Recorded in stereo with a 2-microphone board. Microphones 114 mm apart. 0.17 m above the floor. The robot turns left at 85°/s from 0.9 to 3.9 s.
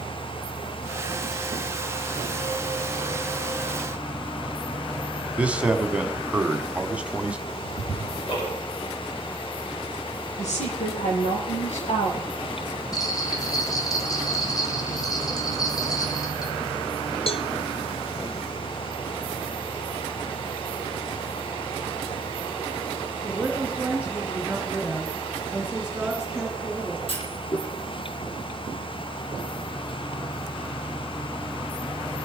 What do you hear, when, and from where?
5.4 s a man speaking: 10° right (ahead or behind), 1.2 m
7.5 s ticking: 60° left (ahead or behind), 8.5 m
10.4 s a woman speaking: 80° left, 5.5 m
12.9 s a bell: 30° left (ahead or behind), 1.7 m
17.3 s a cowbell: 55° left (ahead or behind), 0.9 m
23.2 s a woman speaking: 10° right (ahead or behind), 3.5 m
27.1 s a clunk: 55° left (ahead or behind), 4 m